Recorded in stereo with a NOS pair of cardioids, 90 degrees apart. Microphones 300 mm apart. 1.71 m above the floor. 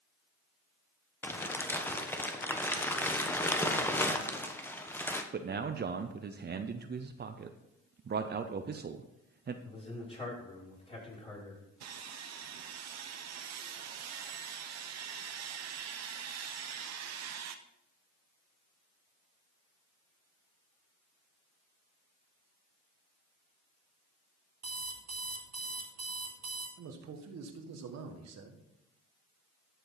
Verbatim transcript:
But now John put his hand into his pocket, brought out a whistle, and it was in the chart room with Captain Carter. I must pull through this business alone, he said.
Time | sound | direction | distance
1.2 | crumpling | 5° left | 1.2 m
5.3 | a man speaking | 35° right | 0.8 m
9.6 | a man speaking | 20° left | 6.5 m
11.8 | sawing | 60° right | 1.1 m
24.6 | an alarm clock | 55° right | 2.5 m
26.8 | a man speaking | 60° right | 1.7 m